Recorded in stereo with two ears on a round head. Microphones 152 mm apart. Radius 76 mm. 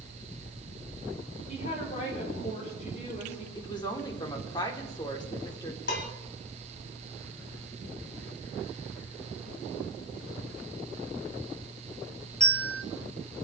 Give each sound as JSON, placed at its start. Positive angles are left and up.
{"t": 1.5, "sound": "a woman speaking", "side_deg": 40, "distance_m": 7.0}
{"t": 3.5, "sound": "a woman speaking", "side_deg": 25, "distance_m": 1.6}
{"t": 5.9, "sound": "dishes clattering", "side_deg": 65, "distance_m": 3.0}
{"t": 12.4, "sound": "a bell", "side_deg": 5, "distance_m": 1.2}